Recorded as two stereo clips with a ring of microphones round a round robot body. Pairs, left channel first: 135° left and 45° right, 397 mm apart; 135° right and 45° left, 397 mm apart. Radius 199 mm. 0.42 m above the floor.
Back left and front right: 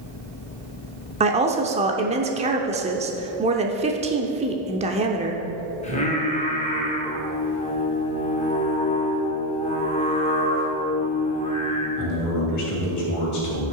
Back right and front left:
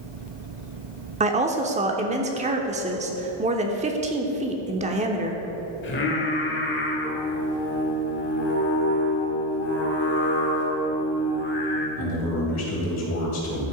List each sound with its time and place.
1.2 s a woman speaking: straight ahead, 0.7 m
5.8 s singing: 165° right, 1.4 m
12.0 s a man speaking: 175° left, 3 m